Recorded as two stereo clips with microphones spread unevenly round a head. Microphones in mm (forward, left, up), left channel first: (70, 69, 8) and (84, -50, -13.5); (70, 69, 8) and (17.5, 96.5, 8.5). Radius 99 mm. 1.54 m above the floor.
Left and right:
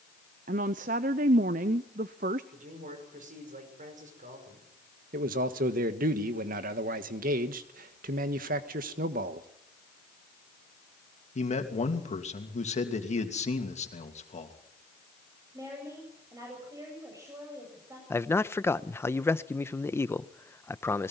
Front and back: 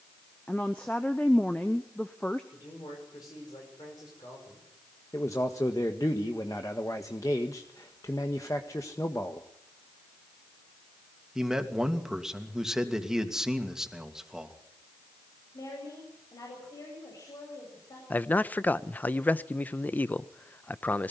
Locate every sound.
0.5 s a woman speaking: 110° right, 0.6 m
2.5 s a man speaking: 75° right, 6.5 m
5.1 s a man speaking: 100° right, 1.4 m
11.3 s a man speaking: 70° left, 3 m
15.5 s a woman speaking: 20° right, 8 m
18.1 s a man speaking: 30° left, 0.9 m